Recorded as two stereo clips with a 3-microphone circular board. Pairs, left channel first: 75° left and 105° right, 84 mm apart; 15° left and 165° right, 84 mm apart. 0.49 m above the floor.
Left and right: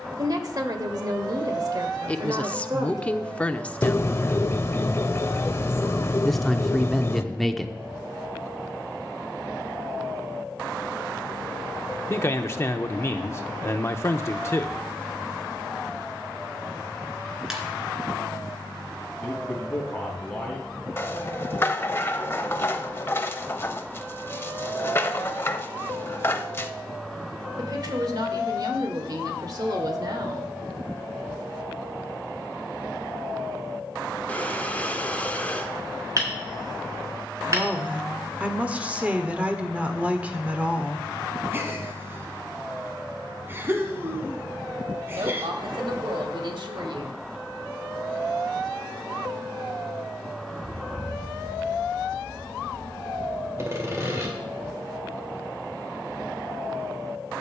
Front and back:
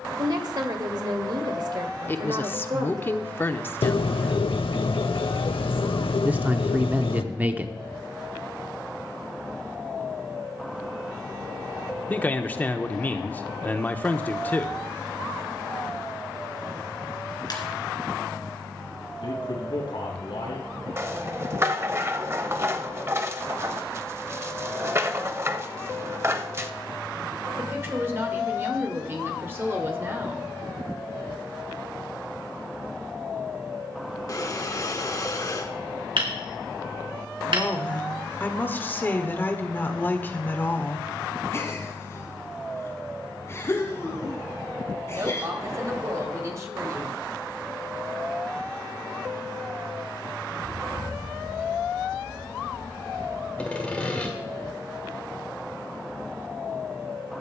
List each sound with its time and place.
0.1 s a woman speaking: 140° right, 1.4 m
2.1 s a woman speaking: 20° left, 0.7 m
3.8 s a bird: 15° left, 0.6 m
6.2 s a man speaking: 155° left, 0.7 m
12.1 s a man speaking: 60° left, 0.8 m
17.5 s a ringtone: 20° right, 3 m
19.2 s a man speaking: 10° right, 4.5 m
21.0 s a rattle: 135° left, 0.6 m
27.6 s a woman speaking: 110° right, 1.8 m
34.3 s breathing: 10° left, 0.9 m
36.2 s hammering: 155° right, 4 m
37.5 s a woman speaking: 40° right, 1.4 m
41.5 s a gasp: 40° right, 1.9 m
45.1 s a woman speaking: 115° right, 1.9 m
50.6 s an explosion: 45° right, 4 m
53.6 s sawing: 55° right, 2 m